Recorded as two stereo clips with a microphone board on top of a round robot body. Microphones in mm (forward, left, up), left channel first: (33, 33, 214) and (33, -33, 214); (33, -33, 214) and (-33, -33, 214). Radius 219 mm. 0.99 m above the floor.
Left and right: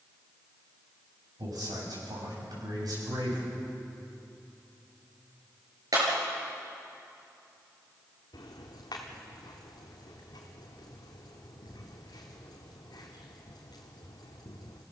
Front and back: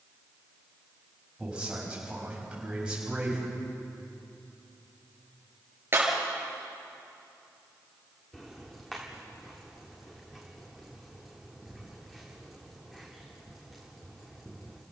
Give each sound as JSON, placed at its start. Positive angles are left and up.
{"t": 1.4, "sound": "a man speaking", "azimuth_deg": -105, "distance_m": 7.5}
{"t": 5.9, "sound": "breaking glass", "azimuth_deg": -120, "distance_m": 4.0}
{"t": 8.3, "sound": "ticking", "azimuth_deg": 90, "distance_m": 0.7}